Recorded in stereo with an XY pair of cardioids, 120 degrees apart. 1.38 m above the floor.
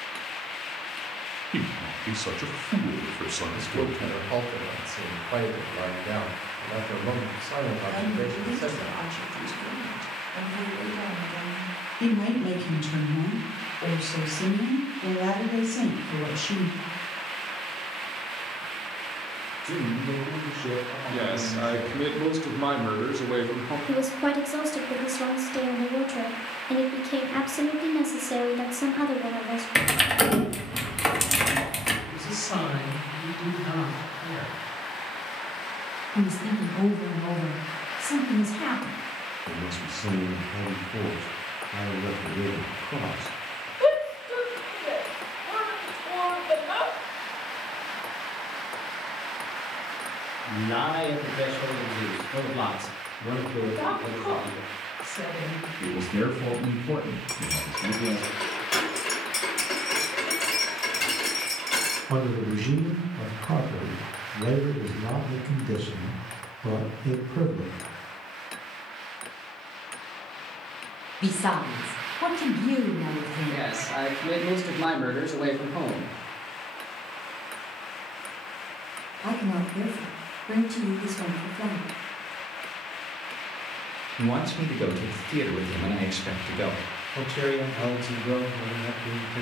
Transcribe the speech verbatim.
He would not be such a fool for science fiction. Lieutenant halted on seeing quietly lying down, and after a moment of silent observation, said that object was brilliant, and he lay down again. He might make him turn monk, or so Simeon, or Latter-day Saint, for what she... Yes, I commit most of my murders away from home. He was quite exhausted with his long stay on the water, and it became absolutely necessary that some other one of us... It was a sign you did not care. He was thinking over and over, something has happened. There must be someone in Hattie Court. I left the way across. Lie at the threshold of Zeus, for the plots. One of the Seven. It was their fault and important. Under the regime of property, labor is not a condition, but a privilege. Besides, what can you know of him? Yes, I commit most of my murders away from home. I cannot therefore bring to you this wonderful flower. He wants me to go to the theater with him, and I expect to go. Ontario, Alexandra,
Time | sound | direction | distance
1.5 | a man speaking | 30° right | 0.6 m
3.5 | a man speaking | 65° right | 0.8 m
7.9 | a woman speaking | 60° right | 0.9 m
12.0 | a woman speaking | 65° left | 0.9 m
19.6 | a man speaking | 20° right | 0.7 m
21.1 | a man speaking | 35° right | 0.7 m
23.9 | a woman speaking | 5° right | 0.8 m
29.8 | typing on a keyboard | 5° left | 0.6 m
32.1 | a woman speaking | 55° left | 1.2 m
36.1 | a woman speaking | 40° left | 1.5 m
39.5 | a man speaking | 20° left | 0.6 m
43.8 | a shout | 40° left | 1.0 m
50.5 | a man speaking | 65° left | 1.2 m
53.6 | a woman speaking | 45° left | 1.4 m
55.8 | a man speaking | 45° left | 1.4 m
57.3 | cutlery clinking | 40° left | 1.4 m
62.1 | a man speaking | 45° right | 1.1 m
71.2 | a woman speaking | 40° left | 0.7 m
73.5 | a man speaking | 15° left | 1.1 m
79.2 | a woman speaking | 5° left | 0.8 m
84.2 | a man speaking | 20° right | 1.0 m
87.2 | a man speaking | 10° left | 1.0 m